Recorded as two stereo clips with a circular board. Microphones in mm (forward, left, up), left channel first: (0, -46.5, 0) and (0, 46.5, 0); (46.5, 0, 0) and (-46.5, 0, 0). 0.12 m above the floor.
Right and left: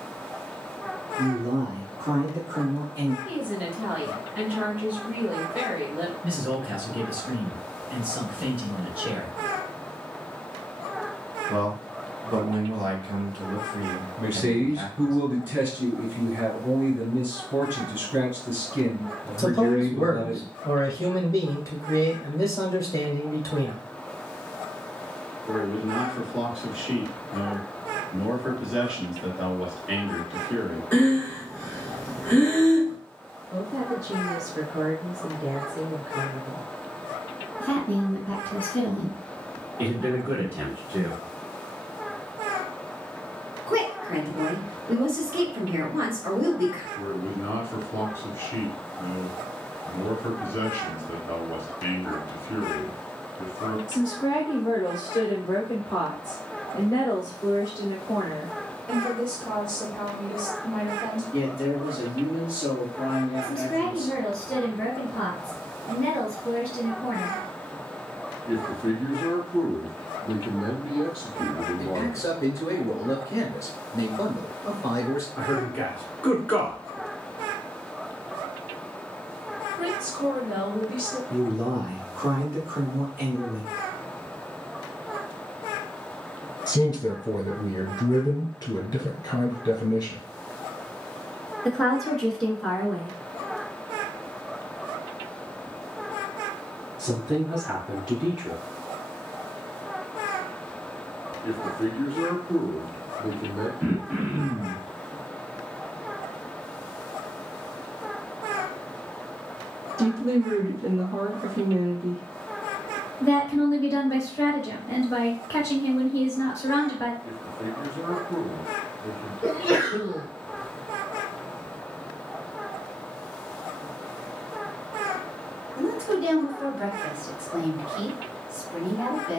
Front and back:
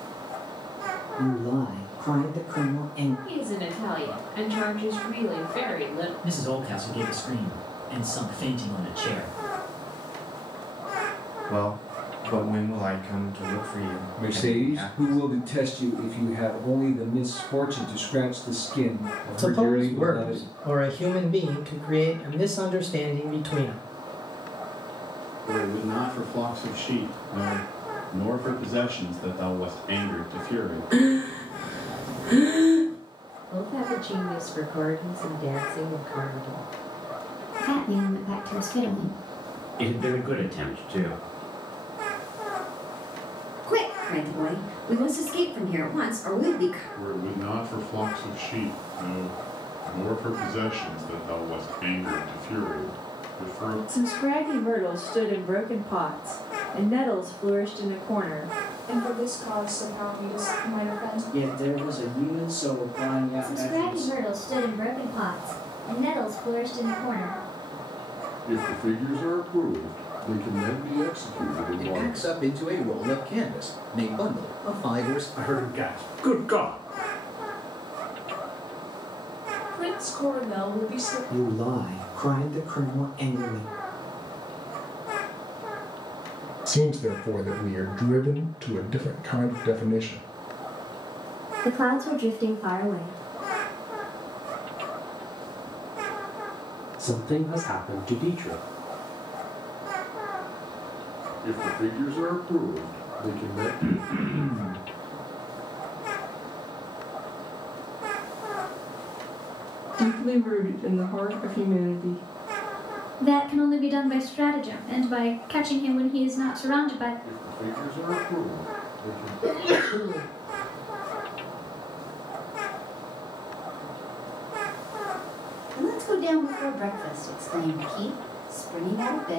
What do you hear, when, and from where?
1.2 s a man speaking: 65° left, 1.5 m; by 3.1 s 140° left, 1.7 m
3.2 s a woman speaking: 45° left, 1.5 m
6.2 s a man speaking: 50° left, 1.2 m
11.5 s a man speaking: 80° left, 1.6 m
14.2 s a man speaking: 45° left, 1.7 m
19.4 s a man speaking: 100° right, 1.3 m
25.5 s a man speaking: 170° left, 1.5 m
30.9 s breathing: 145° right, 2.0 m
33.5 s a woman speaking: 70° left, 1.9 m
37.6 s a woman speaking: 45° right, 1.1 m
39.8 s a man speaking: 85° left, 1.1 m
43.7 s a woman speaking: 125° left, 1.7 m
47.0 s a man speaking: 80° right, 1.3 m
53.9 s a woman speaking: 120° right, 1.2 m
58.9 s a woman speaking: 165° right, 1.8 m
61.3 s a man speaking: 160° left, 1.8 m
63.4 s a woman speaking: 165° right, 2 m
68.5 s a man speaking: 120° left, 1.9 m
71.8 s a man speaking: 105° right, 1.3 m
75.4 s a man speaking: 130° right, 1.3 m
79.7 s a woman speaking: 100° left, 1.7 m
81.3 s a man speaking: 70° left, 1.4 m
86.7 s a man speaking: 90° right, 1.5 m
91.7 s a woman speaking: 175° right, 1.2 m
97.0 s a woman speaking: 30° left, 1.5 m
101.4 s a man speaking: 135° right, 1.2 m
103.8 s throat clearing: 160° left, 1.3 m
110.0 s a woman speaking: 120° left, 1.4 m
113.2 s a woman speaking: 100° right, 1.4 m
117.2 s a man speaking: 145° left, 1.7 m
119.4 s a sneeze: 140° right, 1.8 m
125.8 s a woman speaking: 160° left, 1.9 m